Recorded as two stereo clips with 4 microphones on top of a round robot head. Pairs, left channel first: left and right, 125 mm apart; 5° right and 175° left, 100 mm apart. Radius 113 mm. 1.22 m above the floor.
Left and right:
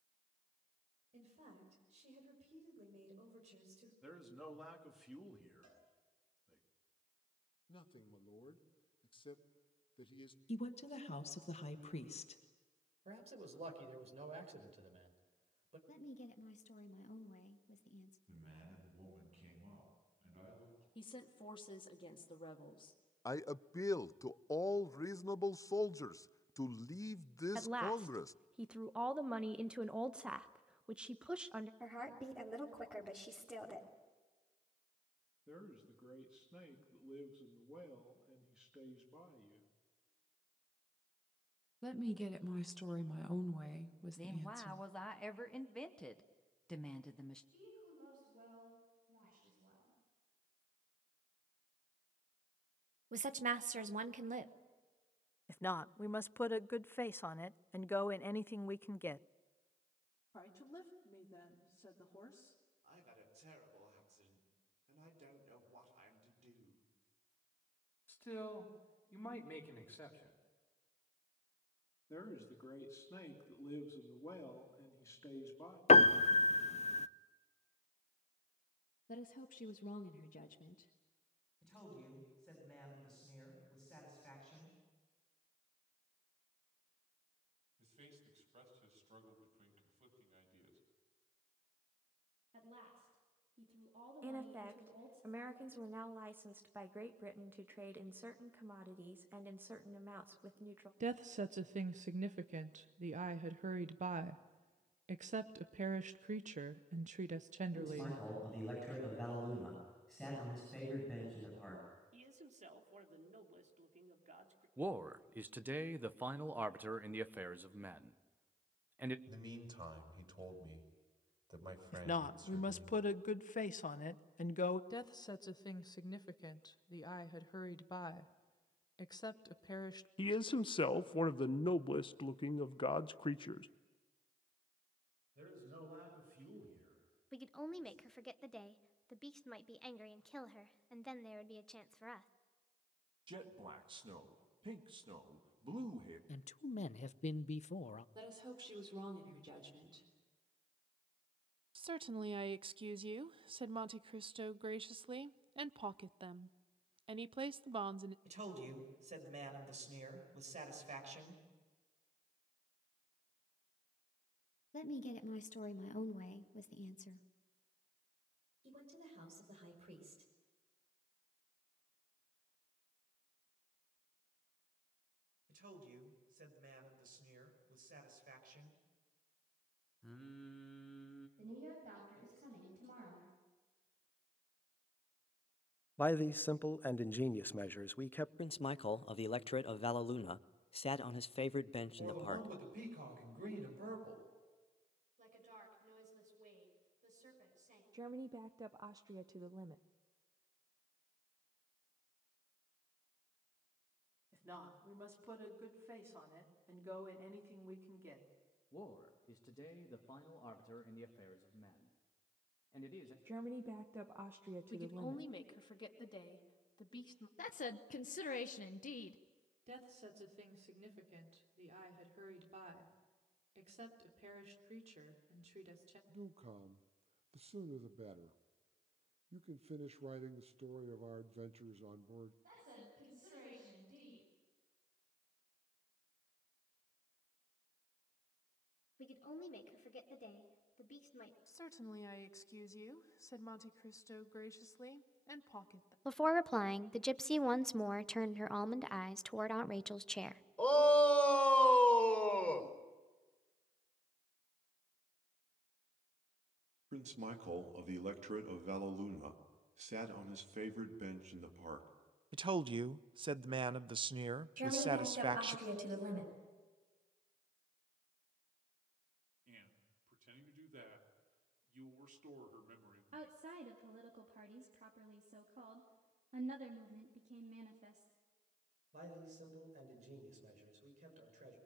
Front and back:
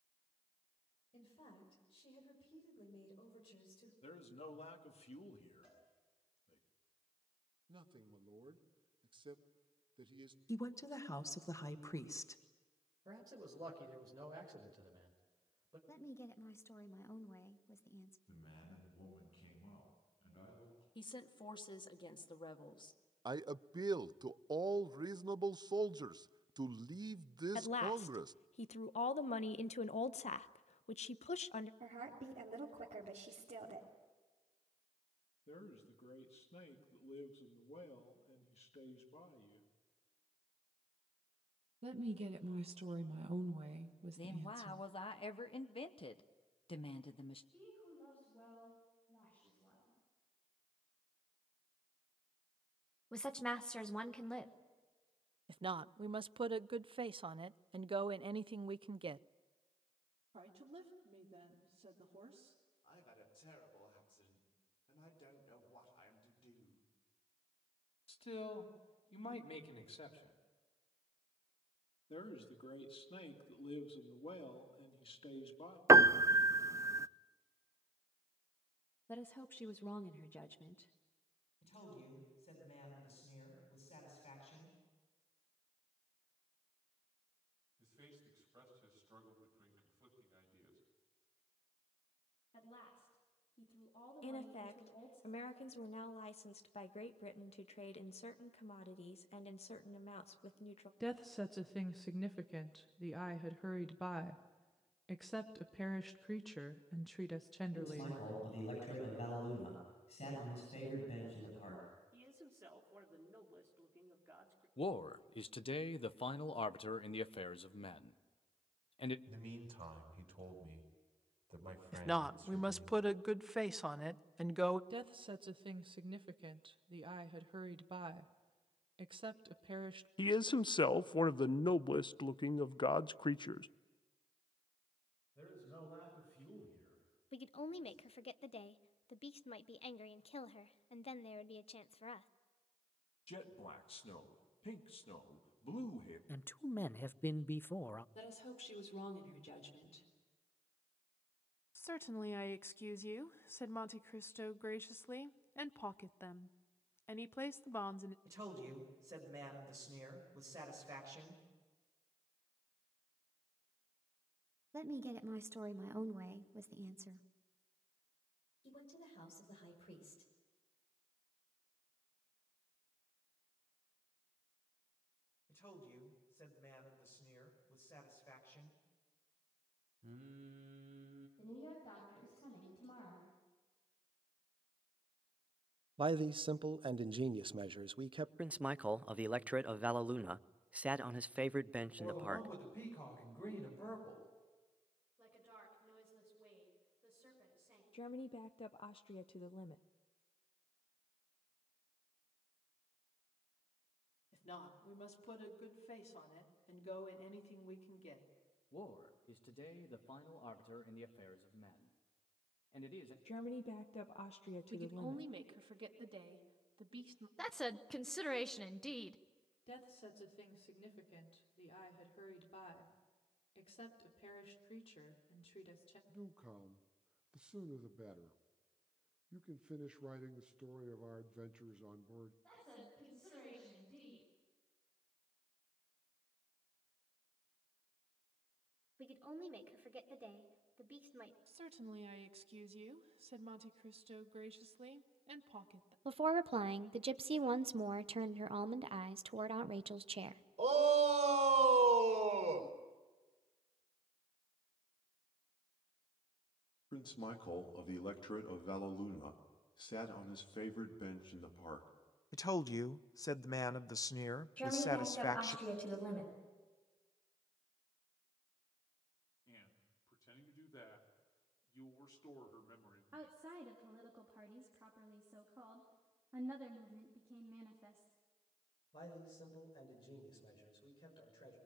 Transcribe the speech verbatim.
In fact, she had repeatedly made overtures to... There is no lack of fuel here. They... Nothing, my lord, except that he is... He went to the house of the high priest. Perhaps it was lucky there was no accident to the man. But... Let me get at my story my own way, was the answer. The man and the woman came up, and I looked... He sent forces against the rebels. I appeal to all reasonable soldiers to leave this At last, Congress. He threw all the money into an old sack, which she pushed under. Her heart beat a little quicker, but she stilled it. There is the great snake that lives in the well, and he stays by you. Let me get at my story my own way, was the answer. Then why was I ever invented? Demanded the machine. He who loves well, washes well. With such masters, one can live. If not, we must put a good face on it and go in anything we can get. Try to lift me then, said the horse. I've had a terrible accident, and I don't know what I'm to do. Still, you might make an exception. There is the great snake that lives in the well, and he stays by. Let us hope she was wrong in her judgment. I told you, said the man with a sneer, with satisfaction. His face expressed his struggle between conflicting ideas. At last, he threw all the In effect, Americans were now licensed by Great Britain to trade in certain commodities and in certain amounts with neutral... Death sets a thing significant the eye had hurried by. Accept a perished creature and treat us tenderly. Michael of the Electorate of Valaluma sat on his favorite bench in the park. He is himself one of the noblest looking of God's creatures. War is today the final arbiter in the affairs of men. And it... In the meantime, he told me that my friend... If not, we must put a good face on it and go... Death sets a thing significant the eye had hurried by. Except a perished... He is himself one of the noblest looking of God's creatures. There is no lack of fuel here. We could only make her forget the day. The beast might be angry and kill her, and then there would be a chance for us. Jet black snow, pink snow, blue hair... And two men have been before. Let us hope she was wrong in her judgment. Certainly I excuse you, said Monte Cristo graciously, and pocket them. And he placed the bonds in... I told you, said the man of the sneer, with satisfaction. Let me get at my story my own way, was the answer. He went to the house of the high priest. I told you, said the man of the sneer, with satisfaction. Mm. The New York doctor is coming tomorrow. By these simple and ingenious measures, we kept... Prince Michael of the Electorate of Valaluna sat on his favorite bench in the park. With a peacock in green and purple. Like a dark, noiseless wave, the serpent sank. Germany backed up Austria to the limit. If not, we must put a good face on it and go in anything we can get. War is today the final arbiter in the affairs of men. And it is... Germany backed up Austria to the limit. We could only make her forget the day. The beast... That's a consideration indeed. Death sets a thing significant the eye had hurried by. Accept a perished creature and treat us gently. Do come. The sooner the better. You can finish writing the story of our adventures on board. That's a consideration indeed. We could only make her forget the day. The beast might... Certainly I excuse you, said Monte Cristo graciously, and pocket them. Before replying, the gypsy once more turned her almond eyes toward Aunt Rachel's chair. Oh! Prince Michael of the Electorate of Valaluna sat on his favorite bench in the park. I told you, said the man of the sneer, with satisfaction. Austria to the limit. And, pretending to do that, you will restore her memory. Outside of political parties, properly so called, another movement became manifest. By these simple and ingenious measures, we kept our treasure.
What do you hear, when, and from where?
1.1 s a woman speaking: 50° right, 6.5 m
4.0 s a man speaking: straight ahead, 2.5 m
5.6 s a cowbell: 105° right, 9 m
7.7 s a man speaking: 135° left, 2 m
10.5 s a woman speaking: 55° left, 1.7 m
13.1 s a man speaking: 125° right, 5 m
15.9 s a woman speaking: 60° left, 1.8 m
18.3 s a man speaking: 45° right, 9.5 m
20.9 s a woman speaking: 35° left, 2 m
23.2 s a man speaking: 145° left, 0.7 m
27.6 s a woman speaking: 5° right, 0.7 m
31.8 s a woman speaking: 170° right, 3 m
35.5 s a man speaking: 5° right, 2 m
41.8 s a woman speaking: straight behind, 1.7 m
44.2 s a woman speaking: 5° left, 1.0 m
47.5 s a woman speaking: 85° right, 8 m
53.1 s a woman speaking: 90° right, 1.3 m
55.5 s a woman speaking: 160° left, 0.6 m
60.3 s a woman speaking: 155° left, 2.5 m
62.8 s a man speaking: 50° right, 5 m
68.1 s a man speaking: 15° left, 3.5 m
72.1 s a man speaking: 20° left, 3.5 m
75.9 s a piano: 115° left, 0.7 m
79.1 s a woman speaking: 65° left, 1.1 m
81.6 s a man speaking: 5° left, 6.5 m
87.8 s a man speaking: 120° right, 8.5 m
92.5 s a woman speaking: 45° right, 3.5 m
94.2 s a woman speaking: 15° right, 1.8 m
101.0 s a woman speaking: 95° right, 0.8 m
107.7 s a man speaking: straight ahead, 9 m
112.1 s a man speaking: 115° right, 3.5 m
114.8 s a man speaking: 15° right, 0.9 m
119.3 s a man speaking: 145° right, 6 m
121.9 s a woman speaking: 85° left, 1.0 m
124.9 s a woman speaking: 145° left, 1.2 m
130.2 s a man speaking: 35° left, 0.7 m
135.3 s a man speaking: 80° right, 6.5 m
137.3 s a woman speaking: 5° left, 0.8 m
143.3 s a man speaking: 35° right, 2.5 m
146.3 s a man speaking: 65° left, 0.6 m
148.2 s a woman speaking: 30° right, 4 m
151.8 s a woman speaking: 65° right, 0.6 m
158.2 s a man speaking: 120° right, 5.5 m
164.7 s a woman speaking: 110° left, 1.6 m
168.6 s a woman speaking: 45° right, 5.5 m
175.5 s a man speaking: 80° right, 5 m
180.0 s singing: straight behind, 3 m
181.4 s a woman speaking: 60° right, 6.5 m
186.0 s a man speaking: 160° left, 0.8 m
188.4 s a man speaking: 100° left, 0.8 m
192.0 s a man speaking: 75° right, 7 m
195.2 s a woman speaking: 110° right, 6.5 m
197.9 s a woman speaking: 30° right, 0.7 m
204.3 s a woman speaking: 15° right, 4 m
208.7 s a man speaking: 25° left, 1.5 m
213.2 s a woman speaking: 15° right, 1.1 m
214.7 s a woman speaking: 145° left, 3 m
217.4 s a woman speaking: 80° left, 0.9 m
219.7 s a woman speaking: 45° right, 3 m
226.1 s a man speaking: 105° right, 0.9 m
232.4 s a woman speaking: 90° right, 9 m
239.0 s a woman speaking: 105° left, 2.5 m
241.5 s a woman speaking: 155° left, 1.8 m
246.1 s a woman speaking: 175° left, 1.0 m
250.6 s a shout: 170° left, 4.5 m
256.9 s a man speaking: 55° right, 2 m
262.3 s a man speaking: 50° right, 0.6 m
264.6 s a woman speaking: 85° right, 7.5 m
269.5 s a man speaking: 70° right, 3 m
273.1 s a woman speaking: 115° right, 2.5 m
278.9 s a man speaking: 55° right, 7 m